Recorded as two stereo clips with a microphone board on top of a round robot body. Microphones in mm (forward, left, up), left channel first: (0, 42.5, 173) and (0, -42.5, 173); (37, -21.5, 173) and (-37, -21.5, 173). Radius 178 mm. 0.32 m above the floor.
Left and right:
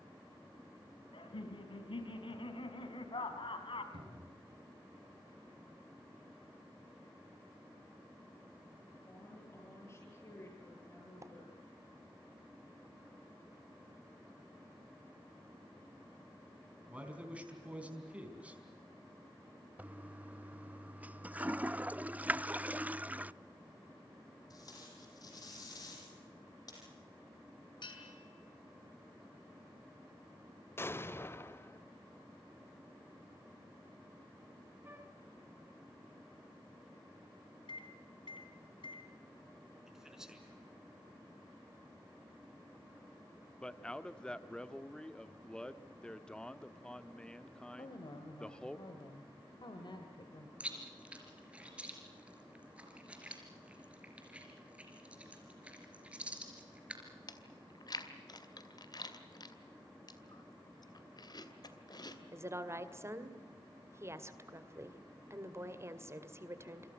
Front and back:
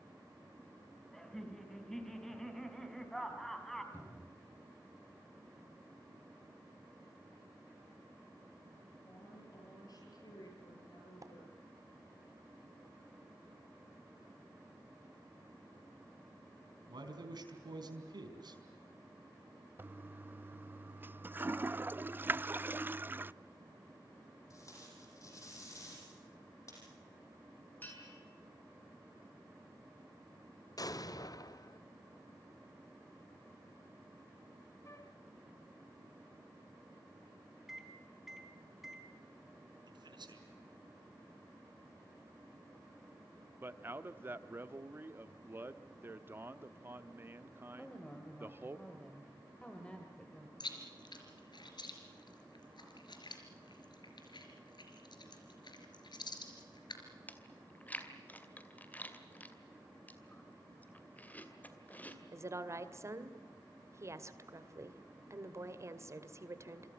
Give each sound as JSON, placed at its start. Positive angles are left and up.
{"t": 1.1, "sound": "laughter", "azimuth_deg": 85, "distance_m": 3.5}
{"t": 3.9, "sound": "a cupboard door", "azimuth_deg": -65, "distance_m": 8.5}
{"t": 9.0, "sound": "a woman speaking", "azimuth_deg": 30, "distance_m": 9.5}
{"t": 11.2, "sound": "a splash", "azimuth_deg": -140, "distance_m": 2.0}
{"t": 16.9, "sound": "a man speaking", "azimuth_deg": -165, "distance_m": 4.5}
{"t": 19.8, "sound": "a toilet flushing", "azimuth_deg": -145, "distance_m": 0.6}
{"t": 24.5, "sound": "tape being pulled", "azimuth_deg": 45, "distance_m": 7.0}
{"t": 27.8, "sound": "a bell", "azimuth_deg": 65, "distance_m": 6.5}
{"t": 30.8, "sound": "an explosion", "azimuth_deg": 30, "distance_m": 1.1}
{"t": 34.9, "sound": "a flute", "azimuth_deg": -35, "distance_m": 2.0}
{"t": 37.7, "sound": "a microwave", "azimuth_deg": 95, "distance_m": 3.5}
{"t": 39.9, "sound": "a man speaking", "azimuth_deg": -175, "distance_m": 5.5}
{"t": 43.6, "sound": "a man speaking", "azimuth_deg": 160, "distance_m": 1.4}
{"t": 47.8, "sound": "a woman speaking", "azimuth_deg": 75, "distance_m": 3.0}
{"t": 50.6, "sound": "chewing", "azimuth_deg": -15, "distance_m": 4.0}
{"t": 57.3, "sound": "chewing", "azimuth_deg": 65, "distance_m": 2.5}
{"t": 62.3, "sound": "a woman speaking", "azimuth_deg": -140, "distance_m": 2.5}